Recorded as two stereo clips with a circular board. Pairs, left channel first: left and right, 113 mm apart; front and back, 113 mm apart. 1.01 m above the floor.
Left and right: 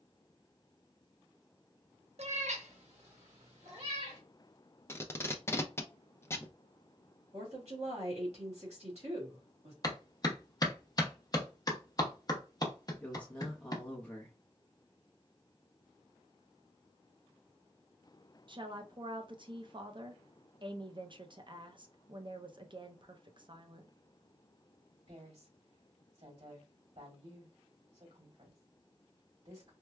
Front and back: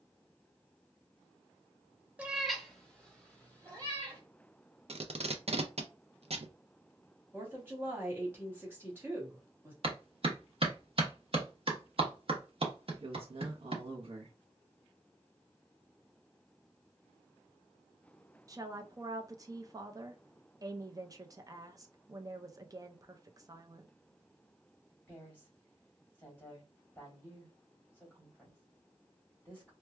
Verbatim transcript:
fourth of July, eighteen sixty-two. Was it's not all over. Shall I pour out the tea, Father? Amy ventured to ask, when there was again perfect silence. Paris, center, value, circumference. This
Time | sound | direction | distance
2.2 | a cat meowing | 105° right | 0.6 m
4.9 | tape being pulled | 160° left | 0.6 m
7.3 | a woman speaking | 110° right | 1.8 m
9.8 | a clap | 145° left | 0.9 m
13.0 | a man speaking | 170° left | 0.8 m
18.5 | a woman speaking | 125° right | 0.6 m
25.1 | a woman speaking | 75° right | 3 m